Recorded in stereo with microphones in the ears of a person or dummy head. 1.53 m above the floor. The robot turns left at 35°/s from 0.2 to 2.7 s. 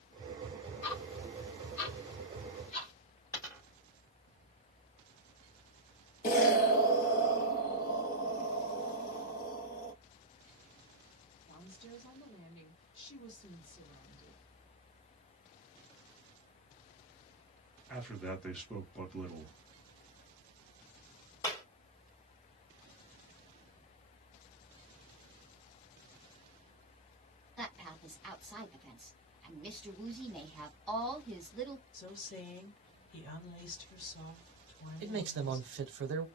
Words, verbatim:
Downstairs on the landing, she was soon surrounded. After that, they spoke but little. That path is outside the fence, and Mister Woozy may have all his little... So saying, he unlaced her soft twine. It makes them unfit for their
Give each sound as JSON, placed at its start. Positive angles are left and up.
{"t": 0.8, "sound": "ticking", "side_deg": 75, "distance_m": 1.6}
{"t": 3.3, "sound": "a dropped coin", "side_deg": 20, "distance_m": 1.0}
{"t": 6.2, "sound": "an explosion", "side_deg": 50, "distance_m": 1.0}
{"t": 11.5, "sound": "a woman speaking", "side_deg": 30, "distance_m": 1.4}
{"t": 17.9, "sound": "a man speaking", "side_deg": 0, "distance_m": 1.5}
{"t": 21.4, "sound": "a clap", "side_deg": 25, "distance_m": 1.1}
{"t": 27.6, "sound": "a woman speaking", "side_deg": 0, "distance_m": 1.3}
{"t": 31.9, "sound": "a woman speaking", "side_deg": 60, "distance_m": 1.8}
{"t": 35.0, "sound": "a man speaking", "side_deg": -65, "distance_m": 0.8}